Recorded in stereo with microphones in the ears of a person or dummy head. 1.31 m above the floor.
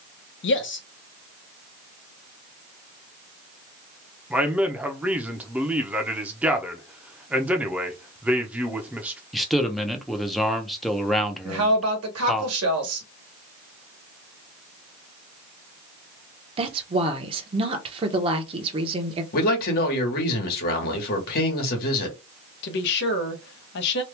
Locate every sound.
0.4 s a man speaking: 55° left (ahead or behind), 0.6 m
4.3 s a man speaking: 5° right (ahead or behind), 0.6 m
9.3 s a man speaking: centre (ahead or behind), 0.7 m
11.4 s a woman speaking: 70° right (ahead or behind), 1.2 m
16.6 s a woman speaking: 30° right (ahead or behind), 0.9 m
19.3 s a man speaking: 55° left (ahead or behind), 1.3 m
22.6 s a woman speaking: 55° left (ahead or behind), 0.8 m